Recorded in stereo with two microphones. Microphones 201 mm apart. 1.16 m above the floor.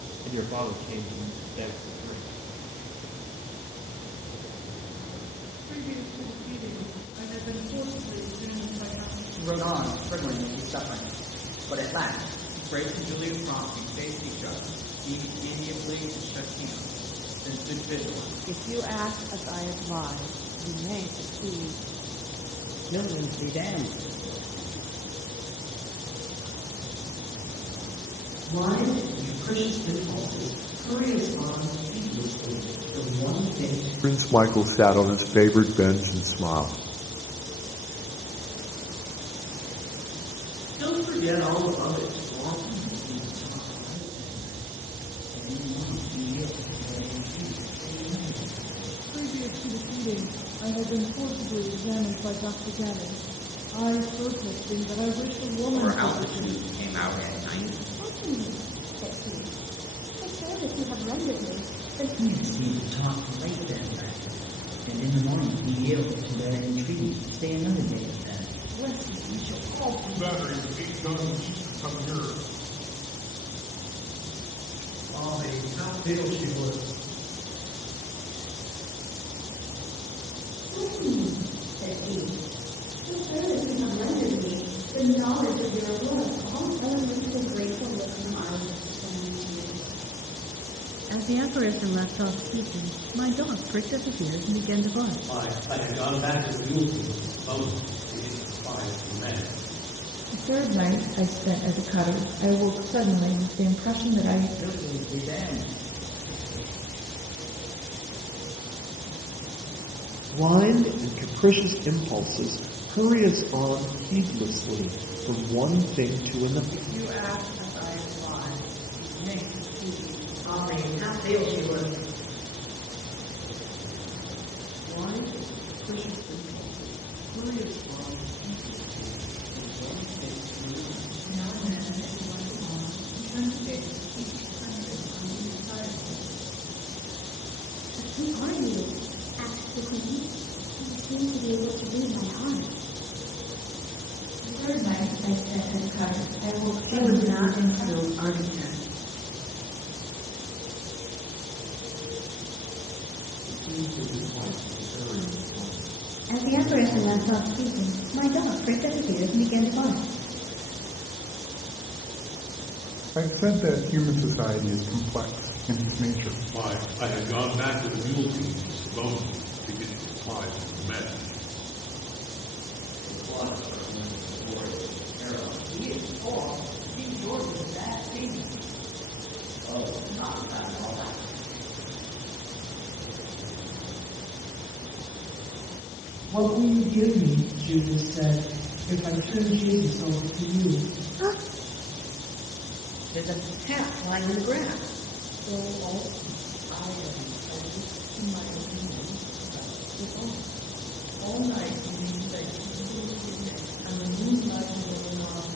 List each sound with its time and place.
0.2 s a man speaking: 35° right (ahead or behind), 0.9 m
5.7 s a woman speaking: 60° right (ahead or behind), 2 m
9.4 s a man speaking: 15° right (ahead or behind), 1.8 m
12.7 s a woman speaking: 70° left (ahead or behind), 1.6 m
18.5 s a woman speaking: 10° right (ahead or behind), 0.6 m
22.9 s a man speaking: 45° left (ahead or behind), 0.7 m
28.5 s a man speaking: 65° left (ahead or behind), 7 m
34.0 s a man speaking: 15° left (ahead or behind), 0.6 m
40.8 s a woman speaking: 85° left, 2.5 m
42.6 s a man speaking: 60° left (ahead or behind), 4.5 m
49.1 s a woman speaking: 20° left (ahead or behind), 0.8 m
55.7 s a man speaking: 70° left (ahead or behind), 1.3 m
57.9 s a woman speaking: 15° right (ahead or behind), 1.3 m
62.2 s a man speaking: 60° right (ahead or behind), 1.8 m
68.7 s a woman speaking: 65° right (ahead or behind), 1.9 m
70.0 s a man speaking: 5° left (ahead or behind), 3.5 m
75.1 s a man speaking: 85° left, 5 m
80.6 s a woman speaking: 60° left (ahead or behind), 4 m
86.8 s a woman speaking: 45° right (ahead or behind), 2 m
91.1 s a woman speaking: 80° right, 0.6 m
95.3 s a man speaking: 20° left (ahead or behind), 4 m
100.3 s a woman speaking: 60° right (ahead or behind), 0.8 m
104.6 s a man speaking: 20° left (ahead or behind), 1.4 m
110.3 s a man speaking: 40° right (ahead or behind), 0.9 m
116.7 s a woman speaking: 70° right (ahead or behind), 1.7 m
120.4 s a man speaking: 85° left, 4.5 m
124.8 s a man speaking: 80° left, 1.4 m
131.2 s a woman speaking: centre (ahead or behind), 3.5 m
138.0 s a woman speaking: 75° left (ahead or behind), 1.7 m
144.4 s a woman speaking: 50° left (ahead or behind), 6.5 m
146.8 s a woman speaking: 10° right (ahead or behind), 2 m
153.5 s a man speaking: 40° left (ahead or behind), 3.5 m
156.3 s a woman speaking: 45° left (ahead or behind), 1.5 m
163.2 s a man speaking: 15° right (ahead or behind), 1.1 m
166.5 s a man speaking: 5° left (ahead or behind), 2.5 m
173.1 s a man speaking: 75° left (ahead or behind), 6 m
175.6 s a woman speaking: 55° left (ahead or behind), 6 m
179.6 s a man speaking: 75° left (ahead or behind), 6.5 m
186.3 s a woman speaking: 10° right (ahead or behind), 4 m
191.2 s a gasp: 15° right (ahead or behind), 0.5 m
193.1 s a man speaking: 45° left (ahead or behind), 1.4 m
195.4 s a woman speaking: 60° left (ahead or behind), 1.9 m
201.2 s a woman speaking: 60° left (ahead or behind), 2.5 m